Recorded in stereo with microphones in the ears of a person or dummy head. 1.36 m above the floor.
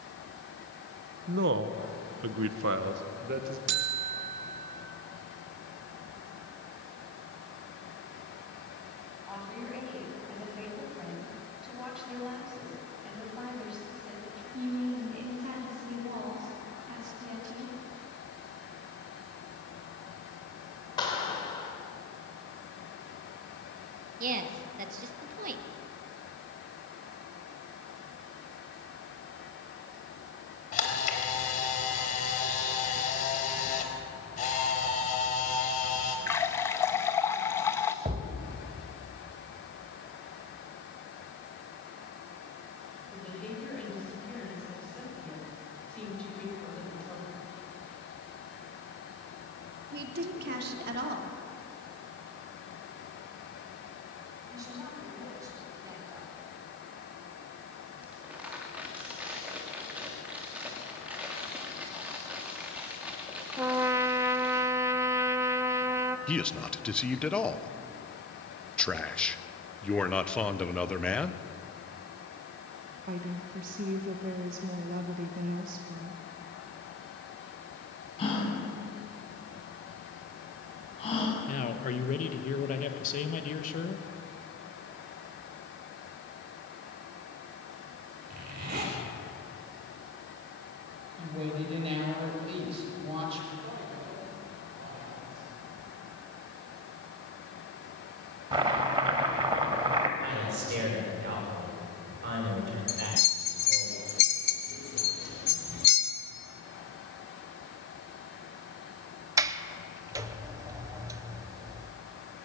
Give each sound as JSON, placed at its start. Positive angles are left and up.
{"t": 1.3, "sound": "a man speaking", "side_deg": -50, "distance_m": 1.2}
{"t": 3.7, "sound": "a buzzer", "side_deg": -65, "distance_m": 1.9}
{"t": 9.3, "sound": "a woman speaking", "side_deg": -5, "distance_m": 7.0}
{"t": 14.5, "sound": "a woman speaking", "side_deg": -40, "distance_m": 3.5}
{"t": 21.0, "sound": "a clap", "side_deg": 25, "distance_m": 4.5}
{"t": 24.2, "sound": "a woman speaking", "side_deg": -45, "distance_m": 2.0}
{"t": 30.7, "sound": "a camera shutter", "side_deg": 45, "distance_m": 3.5}
{"t": 36.3, "sound": "a running tap", "side_deg": 10, "distance_m": 0.7}
{"t": 38.0, "sound": "a thud", "side_deg": -35, "distance_m": 2.0}
{"t": 43.1, "sound": "a woman speaking", "side_deg": 10, "distance_m": 6.5}
{"t": 49.9, "sound": "a woman speaking", "side_deg": -55, "distance_m": 2.5}
{"t": 54.5, "sound": "a woman speaking", "side_deg": -20, "distance_m": 9.5}
{"t": 58.0, "sound": "crumpling", "side_deg": -5, "distance_m": 2.5}
{"t": 63.6, "sound": "a trumpet", "side_deg": -15, "distance_m": 0.8}
{"t": 66.3, "sound": "a man speaking", "side_deg": 5, "distance_m": 1.0}
{"t": 73.1, "sound": "a woman speaking", "side_deg": -45, "distance_m": 1.2}
{"t": 78.2, "sound": "a gasp", "side_deg": 35, "distance_m": 7.0}
{"t": 81.5, "sound": "a man speaking", "side_deg": 45, "distance_m": 1.2}
{"t": 88.3, "sound": "a zipper", "side_deg": -45, "distance_m": 4.0}
{"t": 91.2, "sound": "a woman speaking", "side_deg": -30, "distance_m": 6.5}
{"t": 93.5, "sound": "a man speaking", "side_deg": -50, "distance_m": 5.5}
{"t": 98.5, "sound": "chopping", "side_deg": -30, "distance_m": 1.7}
{"t": 100.2, "sound": "a man speaking", "side_deg": -55, "distance_m": 6.0}
{"t": 102.9, "sound": "a bell", "side_deg": 65, "distance_m": 2.5}
{"t": 109.4, "sound": "a sliding door", "side_deg": -15, "distance_m": 0.8}